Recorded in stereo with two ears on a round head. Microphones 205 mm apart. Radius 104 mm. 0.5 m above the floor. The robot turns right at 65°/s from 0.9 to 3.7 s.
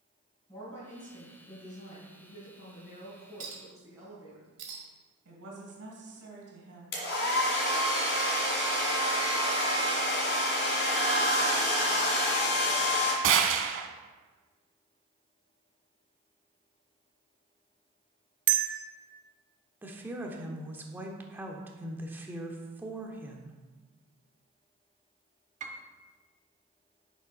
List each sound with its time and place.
0.5 s a woman speaking: 10° left, 3.5 m; by 4.4 s 165° right, 3.5 m
3.4 s a clink: 40° right (ahead or behind), 2.0 m; by 4.8 s 55° right (ahead or behind), 2.0 m
5.2 s a woman speaking: 65° right (ahead or behind), 3 m
6.9 s a hair dryer: 55° left (ahead or behind), 1.8 m
13.2 s a gunshot: 55° right (ahead or behind), 0.8 m
18.5 s a bell: 65° right (ahead or behind), 0.7 m
19.8 s a woman speaking: 10° right (ahead or behind), 0.8 m
25.6 s a piano: 35° right (ahead or behind), 0.7 m